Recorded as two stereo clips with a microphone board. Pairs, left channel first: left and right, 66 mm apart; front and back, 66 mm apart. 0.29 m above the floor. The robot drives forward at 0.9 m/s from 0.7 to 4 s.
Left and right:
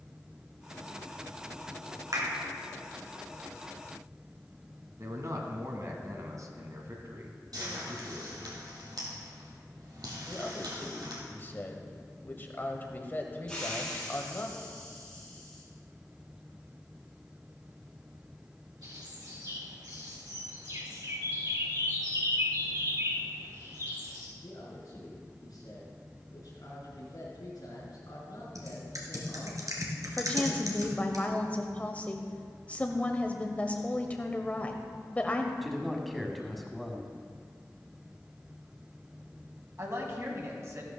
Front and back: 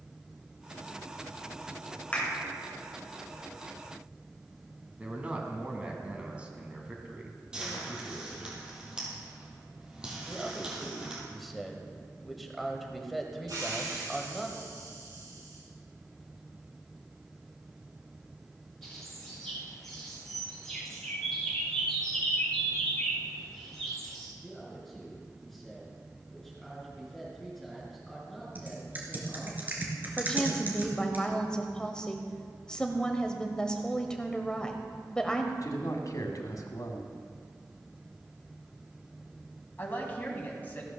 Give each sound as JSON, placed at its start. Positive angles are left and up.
{"t": 2.1, "sound": "a clap", "azimuth_deg": -70, "distance_m": 2.5}
{"t": 5.0, "sound": "a man speaking", "azimuth_deg": -110, "distance_m": 2.0}
{"t": 7.5, "sound": "frying", "azimuth_deg": -105, "distance_m": 3.5}
{"t": 10.2, "sound": "a man speaking", "azimuth_deg": 90, "distance_m": 1.2}
{"t": 13.5, "sound": "a hiss", "azimuth_deg": 170, "distance_m": 5.5}
{"t": 18.8, "sound": "a bird", "azimuth_deg": -85, "distance_m": 4.5}
{"t": 24.4, "sound": "a man speaking", "azimuth_deg": 85, "distance_m": 4.0}
{"t": 28.6, "sound": "typing on a keyboard", "azimuth_deg": -115, "distance_m": 2.5}
{"t": 30.2, "sound": "a woman speaking", "azimuth_deg": 60, "distance_m": 1.0}
{"t": 35.6, "sound": "a man speaking", "azimuth_deg": 0, "distance_m": 1.6}
{"t": 39.8, "sound": "a woman speaking", "azimuth_deg": -55, "distance_m": 2.5}